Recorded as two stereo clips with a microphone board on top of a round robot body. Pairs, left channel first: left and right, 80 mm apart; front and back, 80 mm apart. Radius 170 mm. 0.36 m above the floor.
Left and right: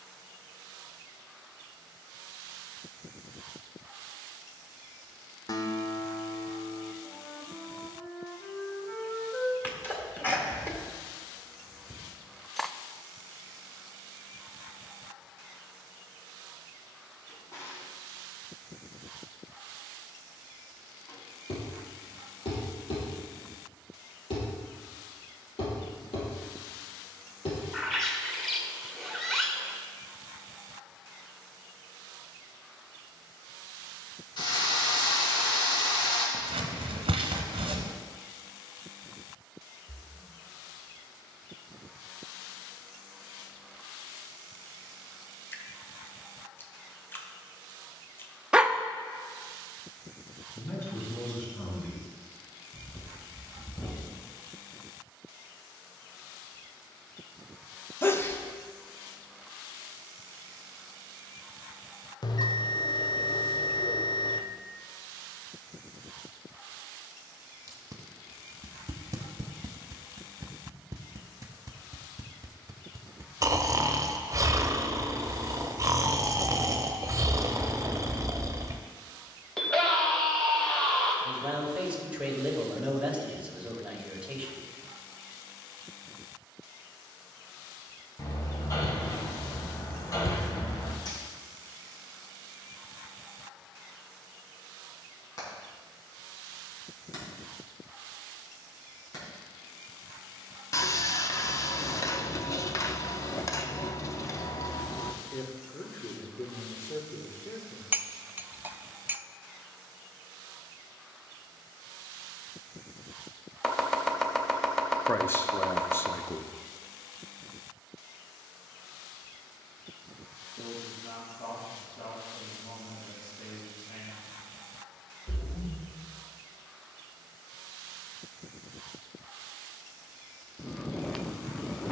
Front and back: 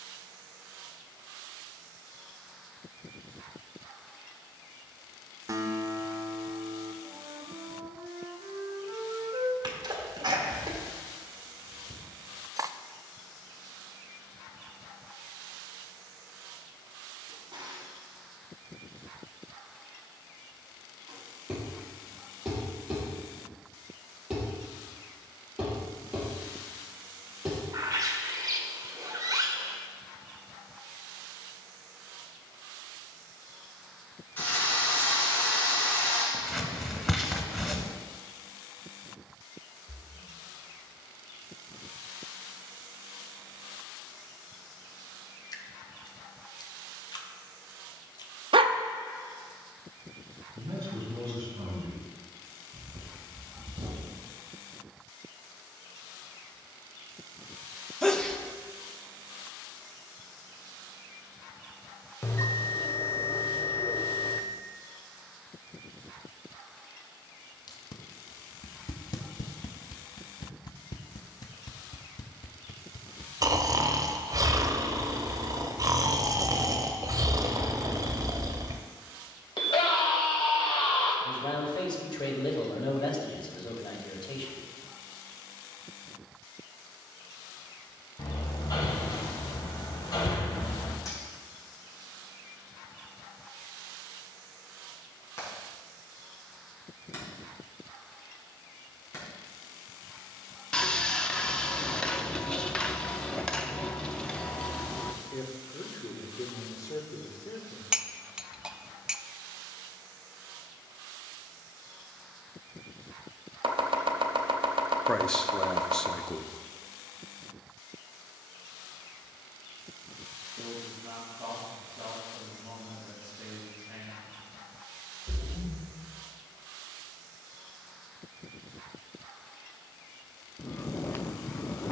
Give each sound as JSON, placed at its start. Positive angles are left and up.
{"t": 5.5, "sound": "a guitar", "azimuth_deg": 130, "distance_m": 0.9}
{"t": 7.0, "sound": "a flute", "azimuth_deg": 155, "distance_m": 1.4}
{"t": 9.6, "sound": "a sneeze", "azimuth_deg": 155, "distance_m": 2.0}
{"t": 12.6, "sound": "cutlery clinking", "azimuth_deg": 180, "distance_m": 0.5}
{"t": 17.3, "sound": "a drawer", "azimuth_deg": 150, "distance_m": 2.0}
{"t": 21.5, "sound": "a thud", "azimuth_deg": 100, "distance_m": 3.5}
{"t": 27.7, "sound": "a bird", "azimuth_deg": 175, "distance_m": 1.6}
{"t": 34.4, "sound": "a drill", "azimuth_deg": 65, "distance_m": 4.0}
{"t": 36.3, "sound": "scissors", "azimuth_deg": -85, "distance_m": 0.9}
{"t": 39.9, "sound": "a splash", "azimuth_deg": -40, "distance_m": 1.1}
{"t": 45.5, "sound": "dripping", "azimuth_deg": 30, "distance_m": 1.2}
{"t": 48.5, "sound": "a dog barking", "azimuth_deg": -170, "distance_m": 0.6}
{"t": 50.5, "sound": "a man speaking", "azimuth_deg": 150, "distance_m": 4.5}
{"t": 52.7, "sound": "breathing", "azimuth_deg": 170, "distance_m": 2.0}
{"t": 58.0, "sound": "a sneeze", "azimuth_deg": 75, "distance_m": 1.2}
{"t": 62.2, "sound": "a bell", "azimuth_deg": 60, "distance_m": 0.7}
{"t": 67.7, "sound": "tape being pulled", "azimuth_deg": -40, "distance_m": 0.7}
{"t": 73.4, "sound": "snoring", "azimuth_deg": -140, "distance_m": 0.9}
{"t": 79.6, "sound": "a scream", "azimuth_deg": 5, "distance_m": 3.0}
{"t": 81.2, "sound": "a man speaking", "azimuth_deg": -15, "distance_m": 2.5}
{"t": 88.2, "sound": "hammering", "azimuth_deg": 40, "distance_m": 1.5}
{"t": 91.0, "sound": "a dropped coin", "azimuth_deg": 55, "distance_m": 2.0}
{"t": 95.4, "sound": "hammering", "azimuth_deg": 50, "distance_m": 4.0}
{"t": 100.7, "sound": "sawing", "azimuth_deg": 75, "distance_m": 0.9}
{"t": 105.3, "sound": "a man speaking", "azimuth_deg": 40, "distance_m": 1.9}
{"t": 107.9, "sound": "cutlery clinking", "azimuth_deg": -110, "distance_m": 0.6}
{"t": 113.6, "sound": "chopping", "azimuth_deg": 175, "distance_m": 0.8}
{"t": 115.1, "sound": "a man speaking", "azimuth_deg": 75, "distance_m": 0.9}
{"t": 120.6, "sound": "a man speaking", "azimuth_deg": 115, "distance_m": 4.5}
{"t": 125.3, "sound": "a splash", "azimuth_deg": 120, "distance_m": 4.0}
{"t": 130.6, "sound": "snoring", "azimuth_deg": 15, "distance_m": 0.6}